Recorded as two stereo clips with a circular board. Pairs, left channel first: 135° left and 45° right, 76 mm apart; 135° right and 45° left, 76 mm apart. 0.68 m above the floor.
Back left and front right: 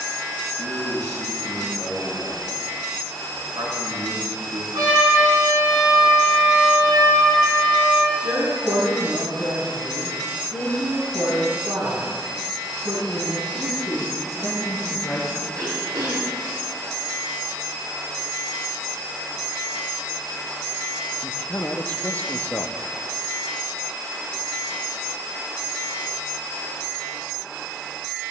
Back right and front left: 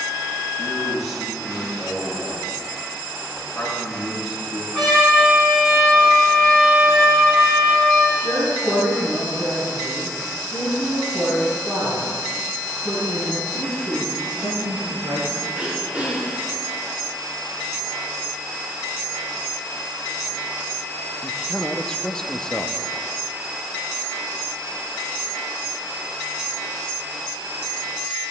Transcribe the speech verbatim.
Really seeking all of us. How can you listen to it? During recording of Audacity, you'll be recorded live, put in YouTube, and into iTunes. I cannot express myself.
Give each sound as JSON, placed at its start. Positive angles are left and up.
{"t": 0.6, "sound": "a man speaking", "azimuth_deg": -50, "distance_m": 6.5}
{"t": 4.7, "sound": "a trumpet", "azimuth_deg": -45, "distance_m": 5.5}
{"t": 8.1, "sound": "a woman speaking", "azimuth_deg": -10, "distance_m": 4.0}
{"t": 14.2, "sound": "a woman speaking", "azimuth_deg": 50, "distance_m": 6.5}
{"t": 15.5, "sound": "throat clearing", "azimuth_deg": -25, "distance_m": 2.5}
{"t": 21.2, "sound": "a man speaking", "azimuth_deg": 160, "distance_m": 0.9}